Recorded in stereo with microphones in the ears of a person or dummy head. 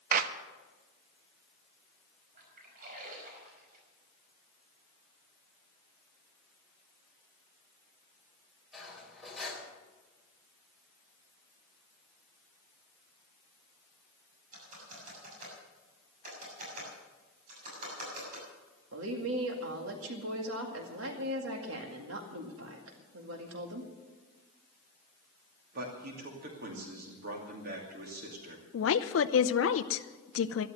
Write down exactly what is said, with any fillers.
Believe me, I'll let you boys off as lightly as I can and not moved by it, was what he told them. But he took the Quinces and brought them back to his sister. Whitefoot is right, declared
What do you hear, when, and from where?
0.1 s a clap: 50° right (ahead or behind), 1.0 m
2.3 s a splash: 50° right (ahead or behind), 5 m
8.7 s cutlery clinking: 5° left (ahead or behind), 3.5 m
14.5 s typing on a keyboard: 45° right (ahead or behind), 7 m
18.9 s a woman speaking: 70° right (ahead or behind), 2.0 m
25.8 s a man speaking: 55° right (ahead or behind), 2.5 m
28.7 s a woman speaking: 65° left (ahead or behind), 0.6 m